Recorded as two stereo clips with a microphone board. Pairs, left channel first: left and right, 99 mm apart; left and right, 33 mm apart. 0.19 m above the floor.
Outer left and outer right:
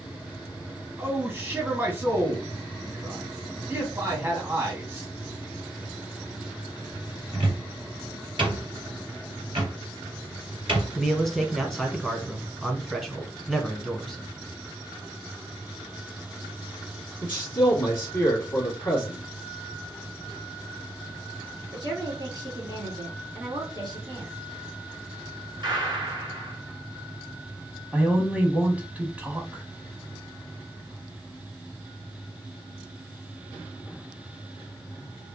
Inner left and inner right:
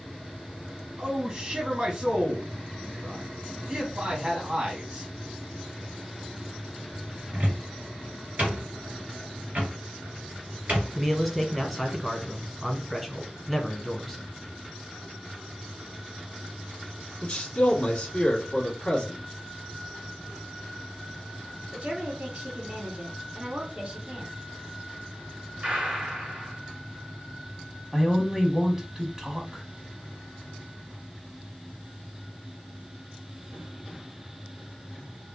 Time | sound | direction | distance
1.0 | a man speaking | 25° right (ahead or behind) | 1.2 m
7.3 | a cupboard door | 55° right (ahead or behind) | 2 m
10.9 | a man speaking | 5° right (ahead or behind) | 1.3 m
17.2 | a man speaking | 20° left (ahead or behind) | 1.2 m
21.7 | a woman speaking | 50° right (ahead or behind) | 2 m
25.6 | a gunshot | 50° right (ahead or behind) | 2.5 m
27.9 | a man speaking | 15° right (ahead or behind) | 1.1 m